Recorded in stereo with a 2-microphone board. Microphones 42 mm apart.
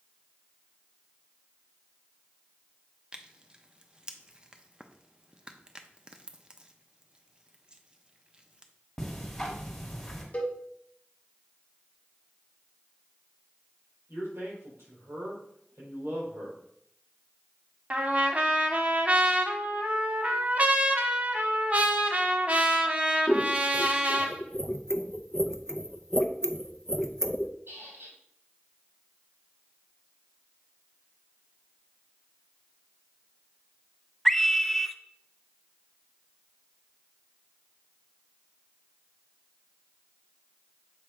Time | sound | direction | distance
3.1 | tearing paper | 20° right (ahead or behind) | 0.7 m
9.0 | ticking | 10° left (ahead or behind) | 2 m
10.3 | a cowbell | 35° left (ahead or behind) | 1.4 m
14.1 | a man speaking | 80° right | 4.5 m
17.9 | a trumpet | 35° right (ahead or behind) | 0.9 m
23.3 | scissors | 15° left (ahead or behind) | 0.6 m
27.7 | a squeak | 75° right (ahead or behind) | 3 m
34.2 | a scream | 5° left (ahead or behind) | 0.6 m